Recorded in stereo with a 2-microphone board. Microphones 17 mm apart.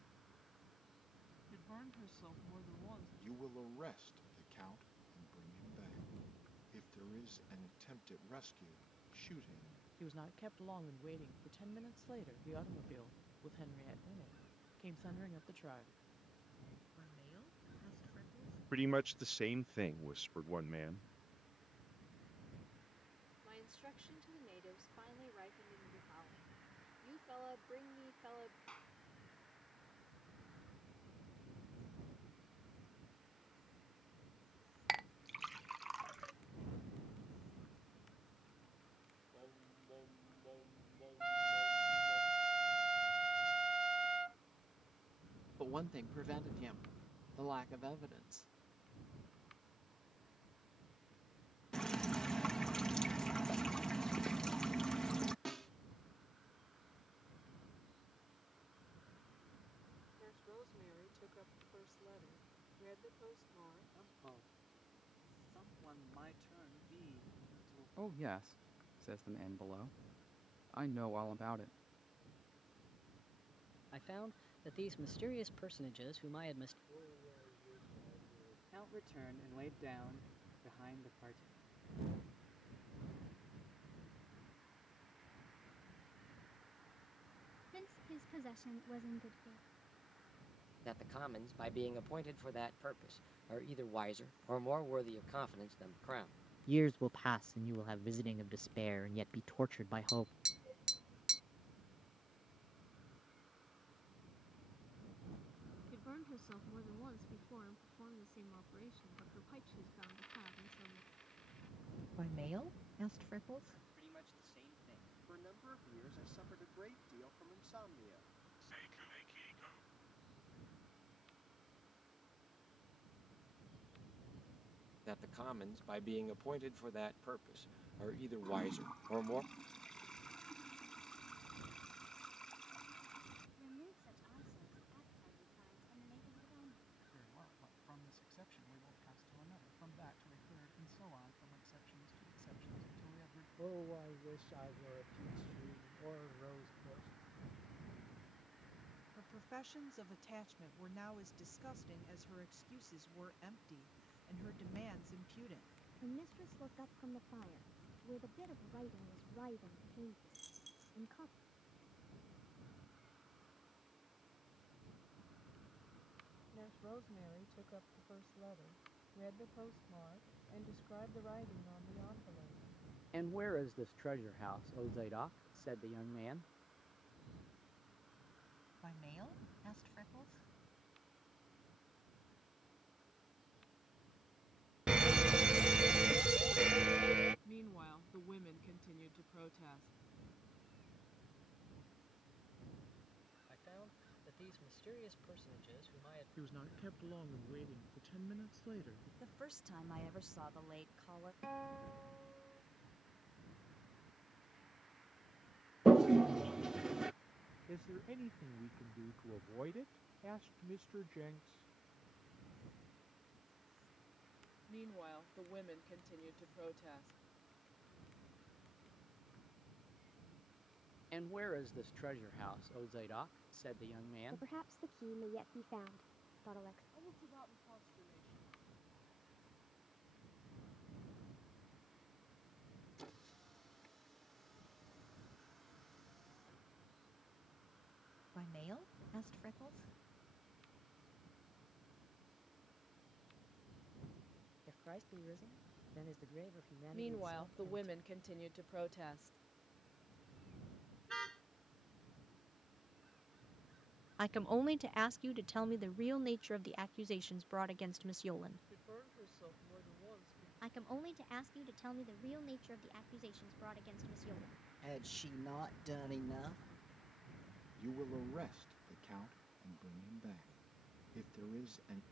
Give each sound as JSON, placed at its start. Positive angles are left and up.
{"t": 1.5, "sound": "a woman speaking", "side_deg": 50}
{"t": 3.2, "sound": "a man speaking", "side_deg": 70}
{"t": 10.0, "sound": "a woman speaking", "side_deg": 35}
{"t": 16.9, "sound": "a woman speaking", "side_deg": 45}
{"t": 18.7, "sound": "a man speaking", "side_deg": -20}
{"t": 23.4, "sound": "a woman speaking", "side_deg": -85}
{"t": 28.7, "sound": "a clap", "side_deg": 70}
{"t": 34.9, "sound": "a clink", "side_deg": -10}
{"t": 39.3, "sound": "singing", "side_deg": -5}
{"t": 41.2, "sound": "a trumpet", "side_deg": -30}
{"t": 45.6, "sound": "a woman speaking", "side_deg": -70}
{"t": 51.7, "sound": "dripping", "side_deg": 35}
{"t": 55.5, "sound": "a snare drum", "side_deg": 25}
{"t": 60.2, "sound": "a woman speaking", "side_deg": -10}
{"t": 63.9, "sound": "a man speaking", "side_deg": -15}
{"t": 68.0, "sound": "a man speaking", "side_deg": -60}
{"t": 73.9, "sound": "a man speaking", "side_deg": 45}
{"t": 76.9, "sound": "a man speaking", "side_deg": -20}
{"t": 78.7, "sound": "a man speaking", "side_deg": -50}
{"t": 87.7, "sound": "a woman speaking", "side_deg": 45}
{"t": 90.8, "sound": "a man speaking", "side_deg": 50}
{"t": 96.7, "sound": "a man speaking", "side_deg": 50}
{"t": 100.1, "sound": "tapping", "side_deg": -50}
{"t": 105.9, "sound": "a woman speaking", "side_deg": 60}
{"t": 110.0, "sound": "a dropped coin", "side_deg": 45}
{"t": 112.2, "sound": "a woman speaking", "side_deg": -85}
{"t": 114.0, "sound": "a man speaking", "side_deg": -30}
{"t": 115.3, "sound": "a man speaking", "side_deg": -80}
{"t": 118.6, "sound": "whispering", "side_deg": 15}
{"t": 125.1, "sound": "a man speaking", "side_deg": -30}
{"t": 128.4, "sound": "a toilet flushing", "side_deg": 45}
{"t": 133.6, "sound": "a woman speaking", "side_deg": -65}
{"t": 137.1, "sound": "a man speaking", "side_deg": 85}
{"t": 143.6, "sound": "a man speaking", "side_deg": -85}
{"t": 149.2, "sound": "a woman speaking", "side_deg": 0}
{"t": 156.0, "sound": "a woman speaking", "side_deg": 40}
{"t": 160.3, "sound": "a dropped coin", "side_deg": 0}
{"t": 166.5, "sound": "a woman speaking", "side_deg": 55}
{"t": 173.1, "sound": "a man speaking", "side_deg": 30}
{"t": 178.8, "sound": "a woman speaking", "side_deg": 60}
{"t": 184.9, "sound": "a fire alarm", "side_deg": -60}
{"t": 187.4, "sound": "a woman speaking", "side_deg": 80}
{"t": 193.5, "sound": "a man speaking", "side_deg": 65}
{"t": 196.4, "sound": "a woman speaking", "side_deg": 5}
{"t": 199.2, "sound": "a woman speaking", "side_deg": -50}
{"t": 201.4, "sound": "a guitar", "side_deg": -10}
{"t": 205.8, "sound": "a toilet flushing", "side_deg": -45}
{"t": 207.7, "sound": "a man speaking", "side_deg": -75}
{"t": 214.7, "sound": "a woman speaking", "side_deg": 25}
{"t": 221.1, "sound": "a man speaking", "side_deg": 70}
{"t": 224.3, "sound": "a woman speaking", "side_deg": 30}
{"t": 226.9, "sound": "a woman speaking", "side_deg": 85}
{"t": 233.0, "sound": "a squeak", "side_deg": 15}
{"t": 238.3, "sound": "a woman speaking", "side_deg": 75}
{"t": 244.7, "sound": "a man speaking", "side_deg": -30}
{"t": 246.9, "sound": "a woman speaking", "side_deg": 0}
{"t": 251.1, "sound": "a car horn", "side_deg": 40}
{"t": 254.2, "sound": "a woman speaking", "side_deg": -30}
{"t": 258.7, "sound": "a woman speaking", "side_deg": -50}
{"t": 260.6, "sound": "a woman speaking", "side_deg": -25}
{"t": 264.8, "sound": "a man speaking", "side_deg": 20}
{"t": 267.8, "sound": "a man speaking", "side_deg": -70}